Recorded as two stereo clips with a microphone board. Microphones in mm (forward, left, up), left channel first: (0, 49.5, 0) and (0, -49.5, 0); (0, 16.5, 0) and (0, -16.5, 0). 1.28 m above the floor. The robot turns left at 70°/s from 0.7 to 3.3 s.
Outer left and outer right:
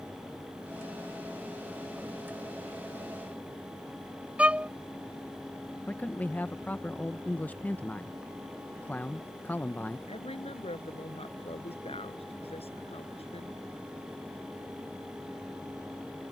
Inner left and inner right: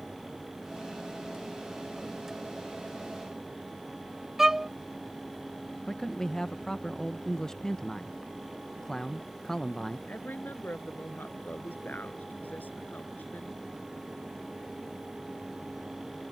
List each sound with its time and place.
4.4 s a violin: 15° right (ahead or behind)
5.9 s a man speaking: 15° left (ahead or behind)
10.1 s a woman speaking: 80° left